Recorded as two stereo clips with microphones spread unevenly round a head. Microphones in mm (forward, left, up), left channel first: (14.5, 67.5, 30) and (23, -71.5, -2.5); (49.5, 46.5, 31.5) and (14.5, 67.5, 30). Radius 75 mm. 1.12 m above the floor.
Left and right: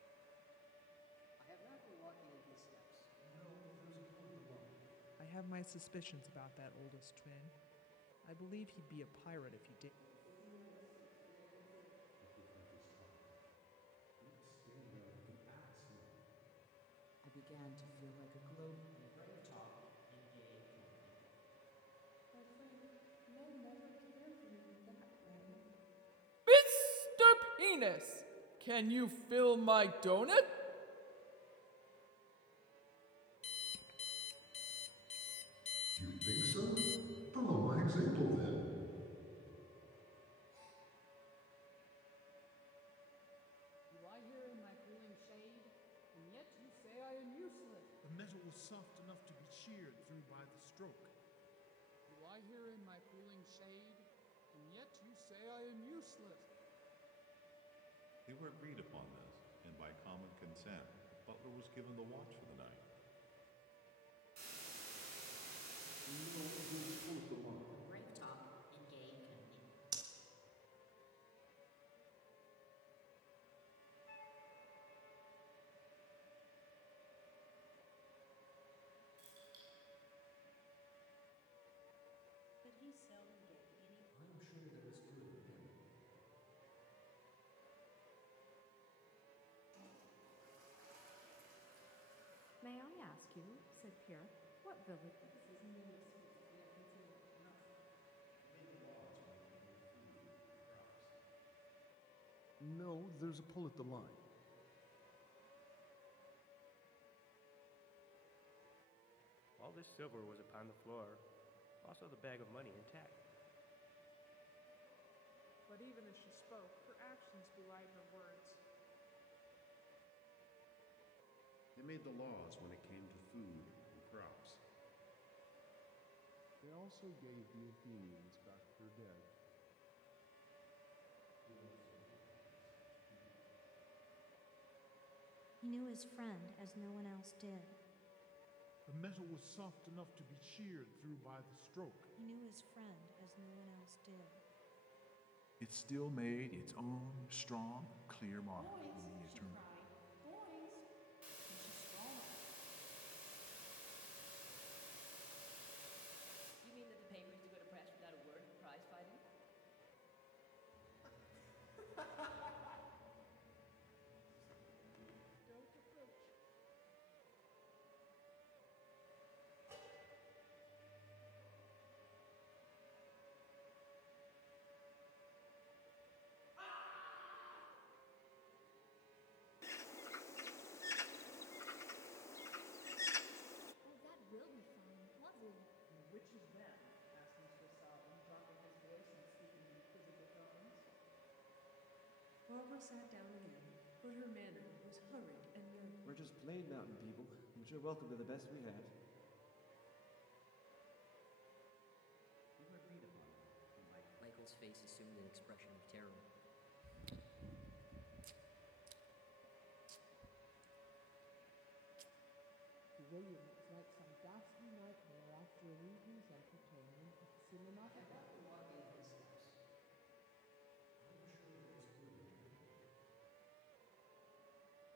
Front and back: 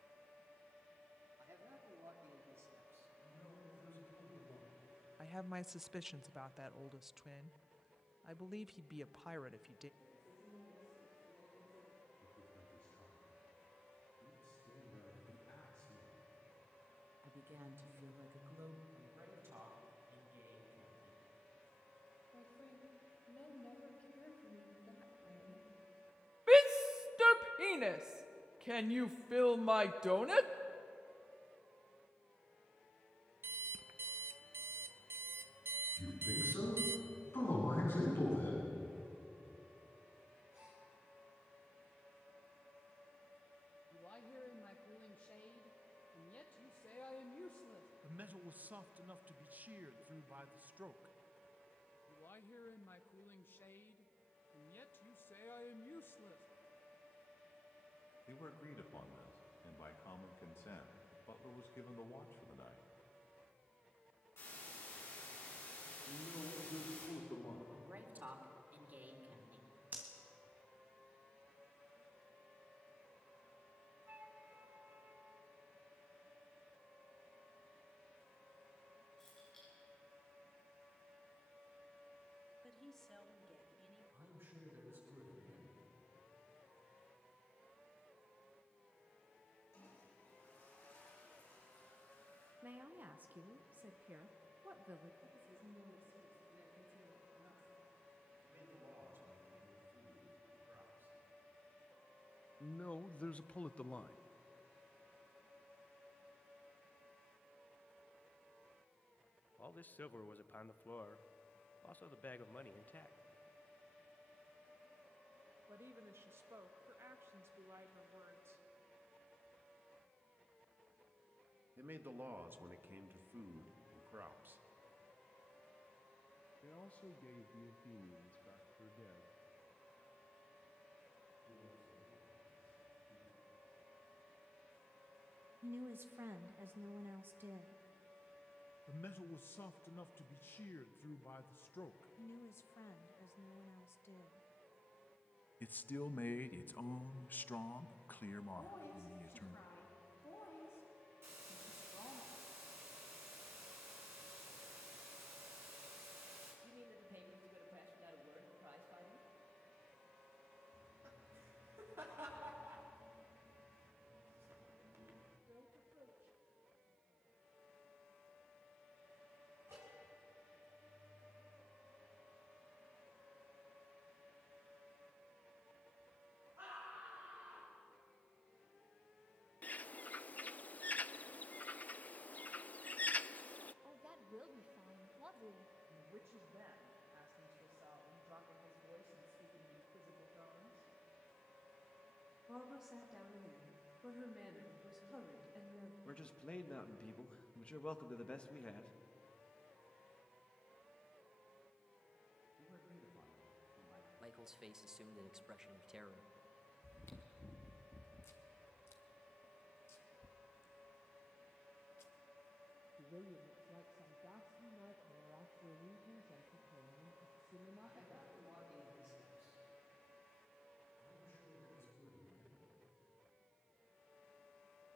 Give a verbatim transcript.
I have not been walking in his steps. I have my suspicions about that oldest twin. I believe he'd be a pirate if he did. I began to feel like a globe. Very tall and gay. My friend, men never cared for me that way. Mister Penis, can you fill my donut? You think so? Follow my example then. You lie here in my cooling shade, and yet you say I am useless. The metal was soft enough to be sheared through by the stroke. You lie here in my cooling shade, and yet you say I am useless. They were agreed upon this, and by common consent, Butler was given the watch for the night. Brave talk and gay company. But he seldom gave any. I'm sure that was good of him. May I ask you, said Pierre, what village is his name? No, there's a pull at the line. All this silver was upon the floor, also the bag of money intact. But even as she spoke, her actions belied her words. They made the laws when it came to food and crops. They also gave the Athenians back their dead. He knew his friend as no one else did. The metal was soft enough to be sheared through by the stroke. He knew his friend as no one else did. It still made its own strong, clear mark Boys, in the eternal. Boys, you mean that the papers are going to press without a word of prize fighting? Don't approach. Which is them? Asked Mister Salvin, dropping his voice and speaking in quizzical tones. Barbara sat down again, but her manner was hurried and nervous. We're just plain mountain people, but you're welcome to the best we have. Michael's face assumed an expression of terror. William looks like some ghastly nightmare after a evening's entertainment at the cinema. I have to walk in his steps. I'm sure it's good.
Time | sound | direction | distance
1.4 | a man speaking | 165° left | 2 m
3.2 | a man speaking | 20° right | 6 m
5.2 | a woman speaking | 70° left | 0.5 m
10.0 | a woman speaking | 115° right | 3.5 m
12.2 | a man speaking | 55° right | 2.5 m
17.2 | a woman speaking | 165° left | 1.7 m
18.9 | a woman speaking | 150° left | 5.5 m
22.3 | a woman speaking | 20° left | 3 m
26.5 | a shout | 135° right | 0.6 m
33.4 | an alarm clock | 140° left | 0.7 m
36.0 | a man speaking | 55° right | 10 m
40.5 | a gasp | 155° right | 7 m
43.9 | a woman speaking | 10° left | 1.2 m
48.0 | a man speaking | 105° left | 1.0 m
52.1 | a woman speaking | 40° right | 0.6 m
58.3 | a man speaking | 65° right | 1.4 m
64.4 | a hiss | 70° right | 8.5 m
66.1 | a man speaking | 50° right | 2.5 m
67.7 | a woman speaking | 110° left | 3.5 m
69.9 | breathing | 150° right | 1.4 m
74.1 | a flute | 115° left | 2 m
79.2 | keys jangling | 115° right | 7.5 m
82.6 | a woman speaking | 50° left | 2.5 m
84.1 | a man speaking | 155° left | 7 m
89.7 | a toilet flushing | 60° right | 6 m
92.6 | a woman speaking | straight behind | 0.9 m
95.2 | a woman speaking | 145° left | 8.5 m
98.4 | a man speaking | 135° left | 6 m
102.6 | a man speaking | 25° left | 0.6 m
109.6 | a man speaking | 10° left | 0.8 m
115.7 | a woman speaking | 170° left | 1.2 m
121.8 | a man speaking | 120° left | 1.4 m
126.6 | a man speaking | 65° right | 0.7 m
131.5 | a man speaking | 85° right | 9.5 m
135.6 | a woman speaking | 175° right | 1.0 m
138.9 | a man speaking | 10° right | 0.7 m
142.2 | a woman speaking | 50° right | 0.7 m
145.6 | a man speaking | 10° left | 0.8 m
148.6 | a woman speaking | 45° right | 2.5 m
151.2 | a hiss | 170° right | 3 m
156.6 | a man speaking | 170° right | 2 m
160.7 | laughter | 170° left | 3.5 m
165.5 | a woman speaking | 170° right | 2 m
169.7 | a bell | 165° right | 3.5 m
176.6 | a scream | 175° right | 9 m
179.6 | a bird | 20° left | 0.5 m
183.8 | a woman speaking | 90° left | 1.5 m
185.9 | a woman speaking | 140° left | 1.7 m
192.5 | a woman speaking | 125° right | 1.7 m
196.1 | a man speaking | 30° left | 1.1 m
202.6 | a man speaking | 115° right | 1.6 m
204.2 | a man speaking | 75° left | 1.2 m
206.8 | chewing | 60° right | 0.8 m
213.0 | a woman speaking | 135° right | 0.8 m
217.8 | a man speaking | 150° right | 4 m
221.0 | a man speaking | 50° right | 6.5 m